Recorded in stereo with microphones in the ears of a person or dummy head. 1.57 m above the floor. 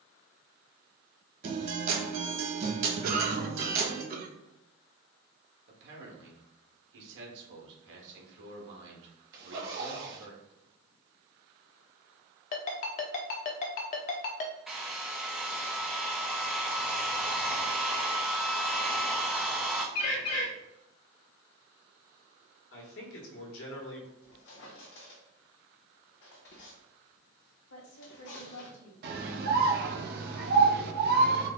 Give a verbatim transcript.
Apparently, he sensed what was passing through her mind, for he turned to her. I think it's more generally. Let's search for his glove too.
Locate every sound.
1.4 s a guitar: 45° right (ahead or behind), 1.3 m
3.0 s a cough: 50° right (ahead or behind), 1.0 m
5.7 s a man speaking: 65° right (ahead or behind), 1.4 m
9.3 s a zipper: 65° right (ahead or behind), 1.9 m
12.5 s a ringtone: 35° left (ahead or behind), 0.6 m
14.7 s a hair dryer: 5° right (ahead or behind), 0.7 m
19.9 s a bird: 35° left (ahead or behind), 1.1 m
22.7 s a man speaking: 70° left (ahead or behind), 1.2 m
24.2 s a squeak: 60° left (ahead or behind), 1.0 m
27.7 s a woman speaking: 75° left (ahead or behind), 1.2 m
29.0 s a scream: 55° right (ahead or behind), 1.0 m